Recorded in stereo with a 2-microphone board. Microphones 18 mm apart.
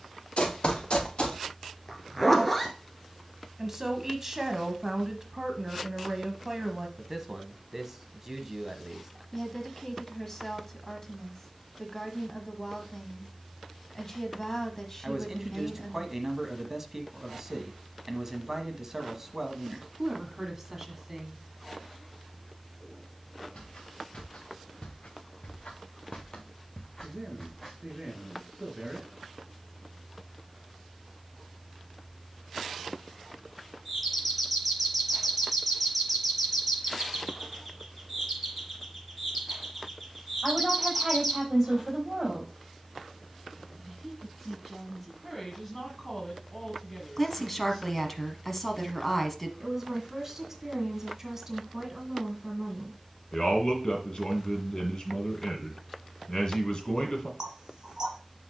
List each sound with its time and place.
0.4 s running footsteps: 80° left, 1.7 m; by 1.4 s 55° left (ahead or behind), 2.5 m
1.9 s a zipper: 10° left (ahead or behind), 1.2 m
3.6 s a woman speaking: 20° right (ahead or behind), 1.0 m
7.0 s a man speaking: 20° right (ahead or behind), 1.0 m
9.3 s a woman speaking: 20° left (ahead or behind), 1.0 m
15.0 s a man speaking: 20° right (ahead or behind), 1.1 m
20.0 s a woman speaking: 20° right (ahead or behind), 1.4 m
23.6 s footsteps: 85° left, 2 m; by 27.8 s 5° left (ahead or behind), 1.3 m
27.0 s a man speaking: 15° right (ahead or behind), 3 m
33.9 s a doorbell: 5° right (ahead or behind), 5.5 m
40.4 s a woman speaking: 45° right (ahead or behind), 4.5 m
43.8 s a woman speaking: centre (ahead or behind), 5 m
45.2 s a woman speaking: 5° left (ahead or behind), 1.8 m
47.2 s a woman speaking: 10° left (ahead or behind), 1.2 m
49.6 s a woman speaking: 20° right (ahead or behind), 2.0 m
53.3 s a man speaking: 45° left (ahead or behind), 1.8 m
57.4 s knocking: 40° right (ahead or behind), 1.6 m